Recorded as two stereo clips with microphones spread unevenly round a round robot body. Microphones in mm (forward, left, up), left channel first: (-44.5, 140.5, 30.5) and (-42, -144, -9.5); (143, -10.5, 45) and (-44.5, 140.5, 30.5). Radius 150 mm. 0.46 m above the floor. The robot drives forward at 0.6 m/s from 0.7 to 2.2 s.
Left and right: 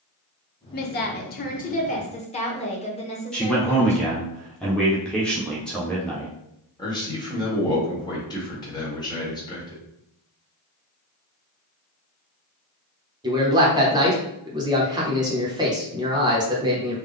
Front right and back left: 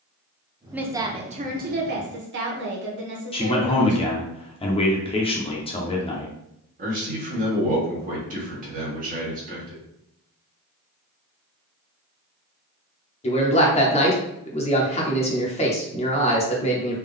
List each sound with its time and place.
0.7 s a woman speaking: 70° left, 0.7 m; by 4.1 s 160° left, 1.0 m
3.3 s a man speaking: 15° right, 0.7 m
6.8 s a man speaking: 170° left, 1.5 m
13.2 s a man speaking: 60° right, 0.9 m